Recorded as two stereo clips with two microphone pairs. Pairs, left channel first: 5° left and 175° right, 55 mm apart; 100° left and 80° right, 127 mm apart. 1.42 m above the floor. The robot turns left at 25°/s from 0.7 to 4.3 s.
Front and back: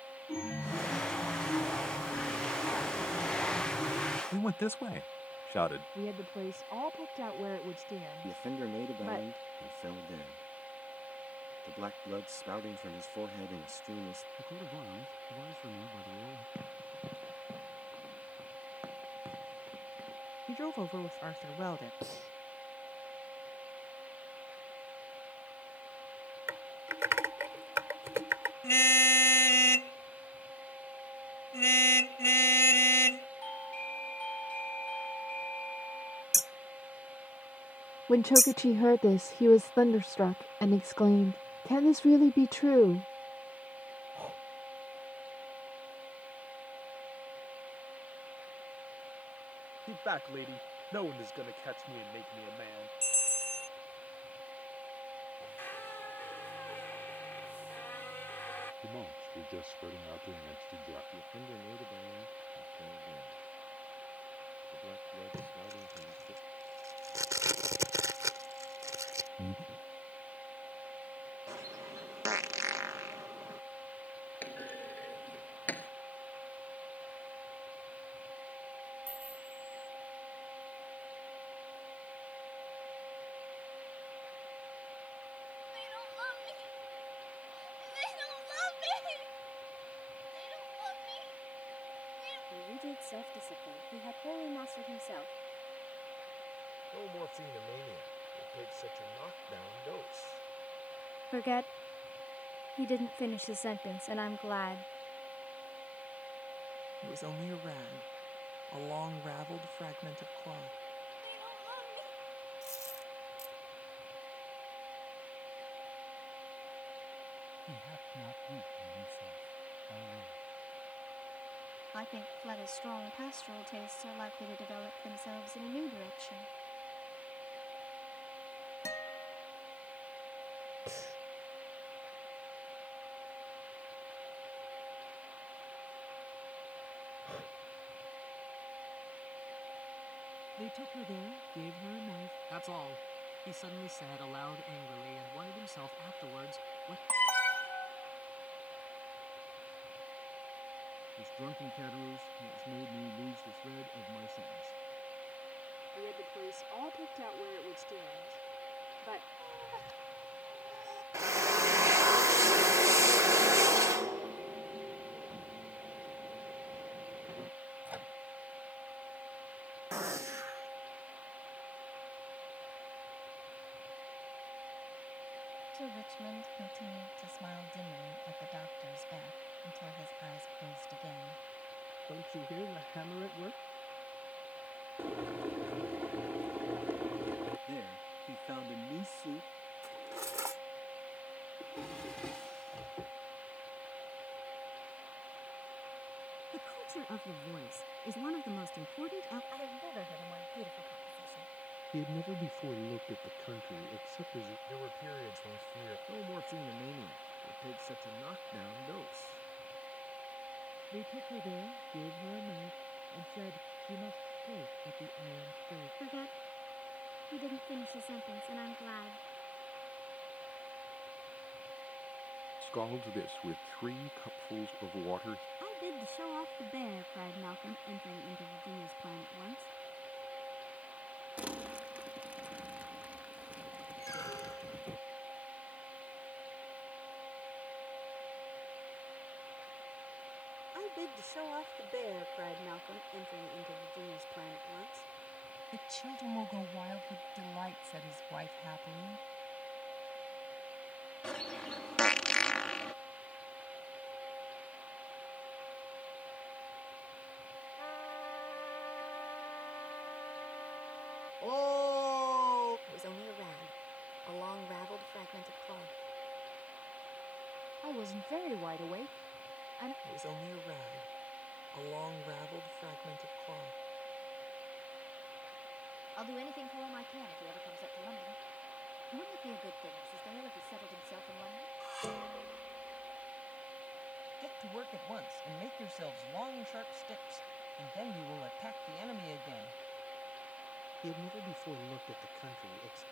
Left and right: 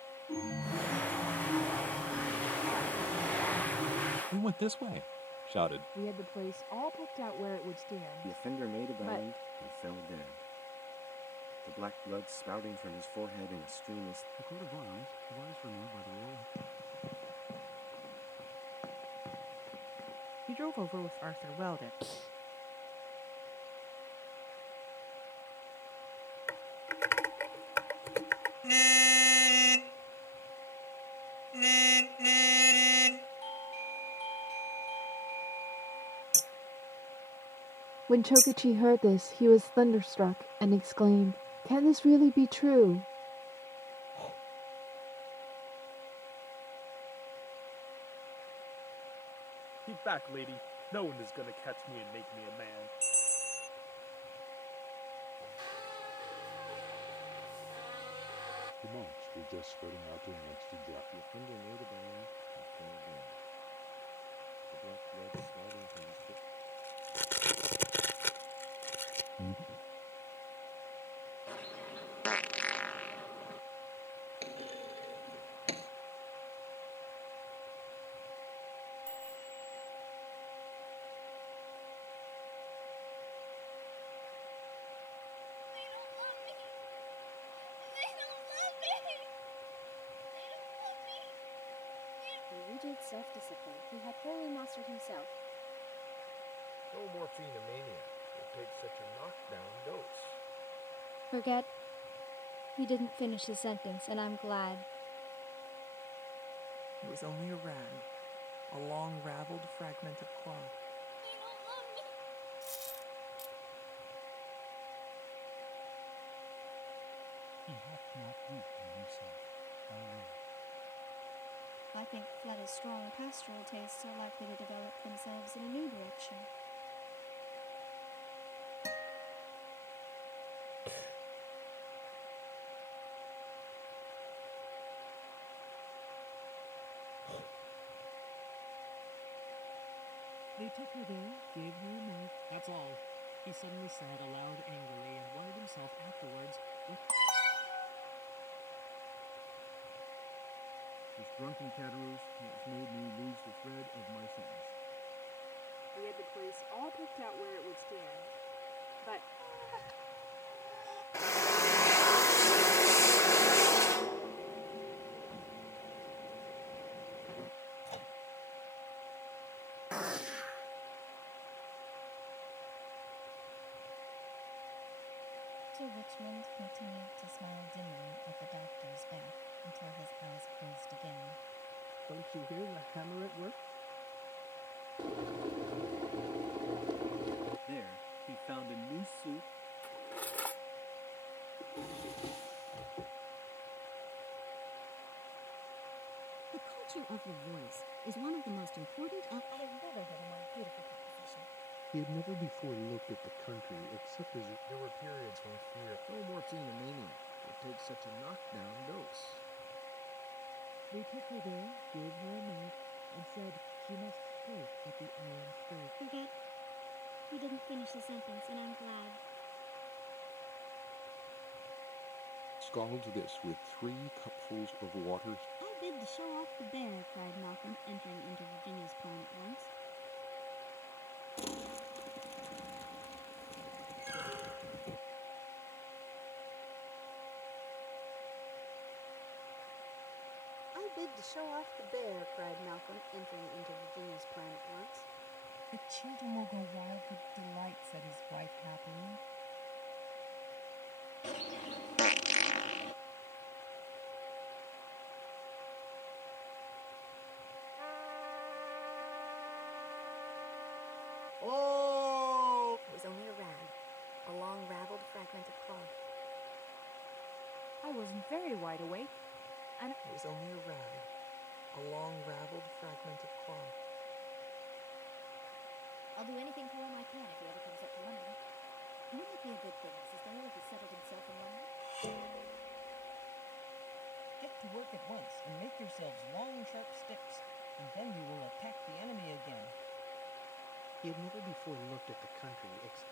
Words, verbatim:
We went this way, shouted. We had the place all picked out where it would stand. The offender made a bound and fell dead. The black blood spouting from his forehead in a streamless... The coat of arms, the wires removed by the royal... He drove over with Arthur Weldon. When Chokichi heard this, he was thunderstruck and exclaimed, "Can this really be true?" Keep back, lady. No one is gonna catch me and make me a man. The monks were just spreading out their nets to dry. The offender made a bound and fell down. The black blood spouting from his foot. Rigid self-discipline he had wholly mastered himself. No morphine mania will take such a knockdown dose. Forget. He didn't finish his sentence, and I'm glad. It was only a rag, a long raveled fragment of cloth. They don't love me. He hath not weakened himself by will. I think Fletta's strong pastoral tastes are likely to develop themselves in a new direction. They took her there, gave her a knife, that's all. He suddenly said aloud angrily and wondered himself afterwards what... This drunken cataroo has made me lose the thread of my sentence. We had the place all picked out where it would stand, but... Mister Richmond continued to smile dimly at the doctor's back until his eyes closed again. Don't you hear the hammer at work? There, he found a new suit. The culture of the voice is one of the most important of... I have never heard a more beautiful composition. He had never before looked at the country, except as it... There were periods when fear... No morphine mania would take such a knockdown dose. They took her there, gave her a knife, and said she must strike at the iron stake. Forget. He didn't finish the sentence, and I'm glad. Scald this with three cupfuls of water. How big to show off the bear, cried Malcolm, entering into Virginia's plan at once. Big to show off the bear, cried Malcolm, entering into Virginia's plan at once. The children will go wild with delight, said his wife happily. Oh! It was only a rag, a long raveled fragment of cloth. I wasn't very wide awake. And it was only a rag, a long raveled fragment of cloth. I'll do anything for him I can if he ever comes up to London. Wouldn't it be a good thing, Missus Dale, if he settled himself in London? Get to work at once and make yourselves long and sharp sticks, and then we will attack the enemy again. He had never before looked at the country,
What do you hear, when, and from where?
0.3 s a chime: 45° left; by 4.2 s 45° right
4.3 s a man speaking: 40° right
6.0 s a woman speaking: 160° left
8.2 s a man speaking: 150° right
14.4 s a man speaking: 175° right
16.6 s running footsteps: 120° left; by 20.2 s 175° left
20.5 s a woman speaking: 5° right
22.0 s breathing: 170° right
26.5 s typing on a keyboard: 170° left
28.6 s a car horn: 35° left
33.4 s a doorbell: 70° left
36.3 s hammering: 85° right
38.1 s a woman speaking: 20° right
44.1 s breathing: 140° left
49.9 s a man speaking: 170° left
53.0 s a bell: 70° right
55.4 s a squeak: 35° right
58.8 s a man speaking: 110° right
61.1 s a man speaking: 55° right
65.3 s tape being pulled: 175° left
69.4 s breathing: 150° left
71.5 s a bird: straight behind
74.4 s a clunk: 50° right
79.1 s a chime: 120° right
85.7 s crying: 90° right
92.5 s a woman speaking: 45° left
96.9 s a man speaking: 25° left
101.3 s a woman speaking: 50° left
107.0 s a woman speaking: 150° right
111.2 s crying: 135° right
112.6 s a dropped coin: 10° left
117.7 s a man speaking: 40° right
121.9 s a woman speaking: 80° left
128.8 s a guitar: 15° right
130.9 s breathing: 155° right
137.2 s breathing: 75° left
140.6 s a woman speaking: 80° right
142.5 s a man speaking: 80° right
147.1 s an alarm: 55° left
151.2 s a man speaking: 175° left
155.9 s a woman speaking: 175° left
159.4 s laughter: 165° right
161.1 s a drill: 170° left
167.8 s a microwave: 125° left
169.9 s a gunshot: 160° right
175.7 s a woman speaking: 65° right
182.1 s a man speaking: 25° right
185.0 s boiling: 130° right
187.7 s a man speaking: 155° right
189.8 s cutlery clinking: 175° left
191.6 s a drawer: 75° left
196.5 s a woman speaking: 35° right
199.5 s a woman speaking: 135° left
201.9 s a man speaking: 35° left
204.7 s a man speaking: 20° right
206.1 s a man speaking: 135° right
210.9 s a woman speaking: 105° right
216.0 s a woman speaking: 45° right
222.6 s a man speaking: 65° left
225.6 s a woman speaking: 135° left
231.4 s crumpling: 130° left
234.0 s a squeak: 5° right
240.7 s a woman speaking: 140° right
245.7 s a woman speaking: 75° right
251.2 s a bird: 80° left
257.8 s a trumpet: 10° right
261.4 s a shout: 10° right
262.9 s a woman speaking: 10° right
267.8 s a woman speaking: 175° left
270.0 s a woman speaking: 165° left
276.2 s a woman speaking: 70° right
281.8 s dishes clattering: 100° left
284.4 s a woman speaking: 110° left
291.0 s a man speaking: 20° left